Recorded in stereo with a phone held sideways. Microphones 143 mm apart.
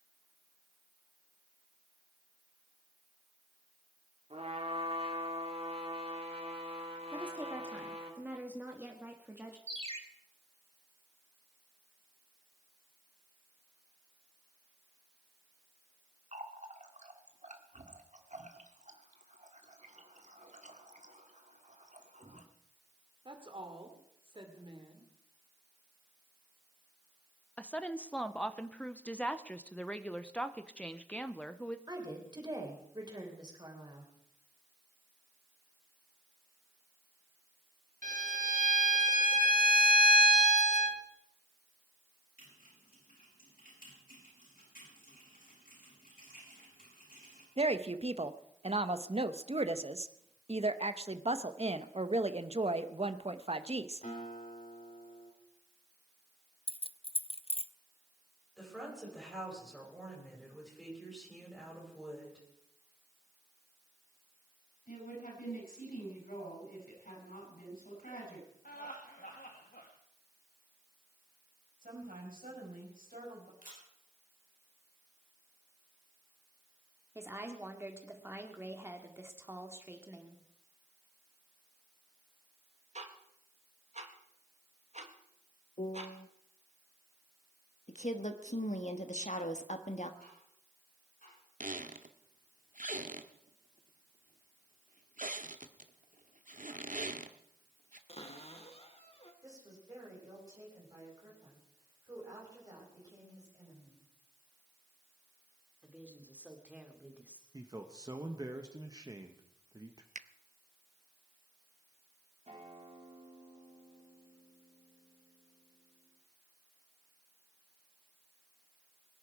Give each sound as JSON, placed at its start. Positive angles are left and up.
{"t": 4.3, "sound": "a trumpet", "side_deg": -45, "distance_m": 2.5}
{"t": 7.1, "sound": "a woman speaking", "side_deg": -15, "distance_m": 1.6}
{"t": 9.7, "sound": "a ringtone", "side_deg": -45, "distance_m": 1.6}
{"t": 16.3, "sound": "a running tap", "side_deg": -55, "distance_m": 1.4}
{"t": 23.2, "sound": "a woman speaking", "side_deg": -35, "distance_m": 2.5}
{"t": 27.6, "sound": "a woman speaking", "side_deg": 10, "distance_m": 0.8}
{"t": 31.9, "sound": "a woman speaking", "side_deg": -30, "distance_m": 3.5}
{"t": 38.0, "sound": "a violin", "side_deg": -65, "distance_m": 1.4}
{"t": 42.4, "sound": "typing on a keyboard", "side_deg": 85, "distance_m": 8.5}
{"t": 47.6, "sound": "a woman speaking", "side_deg": -45, "distance_m": 0.8}
{"t": 54.0, "sound": "a guitar", "side_deg": 75, "distance_m": 4.5}
{"t": 56.7, "sound": "keys jangling", "side_deg": 40, "distance_m": 0.5}
{"t": 58.6, "sound": "a woman speaking", "side_deg": 0, "distance_m": 6.0}
{"t": 64.9, "sound": "a woman speaking", "side_deg": 80, "distance_m": 8.5}
{"t": 68.7, "sound": "laughter", "side_deg": 75, "distance_m": 1.7}
{"t": 71.8, "sound": "a woman speaking", "side_deg": -80, "distance_m": 5.0}
{"t": 73.6, "sound": "a camera shutter", "side_deg": 70, "distance_m": 5.5}
{"t": 77.2, "sound": "a woman speaking", "side_deg": -15, "distance_m": 2.0}
{"t": 83.0, "sound": "ticking", "side_deg": -55, "distance_m": 1.7}
{"t": 85.8, "sound": "a piano", "side_deg": 55, "distance_m": 0.7}
{"t": 87.9, "sound": "a woman speaking", "side_deg": 60, "distance_m": 1.4}
{"t": 90.2, "sound": "ticking", "side_deg": 75, "distance_m": 7.0}
{"t": 91.6, "sound": "a squeak", "side_deg": -65, "distance_m": 1.1}
{"t": 98.1, "sound": "a cupboard door", "side_deg": 45, "distance_m": 1.7}
{"t": 99.4, "sound": "a woman speaking", "side_deg": -25, "distance_m": 6.0}
{"t": 105.8, "sound": "a woman speaking", "side_deg": -10, "distance_m": 2.5}
{"t": 107.5, "sound": "a man speaking", "side_deg": -25, "distance_m": 1.1}
{"t": 110.2, "sound": "a finger snap", "side_deg": -55, "distance_m": 0.6}
{"t": 112.5, "sound": "a guitar", "side_deg": -50, "distance_m": 7.0}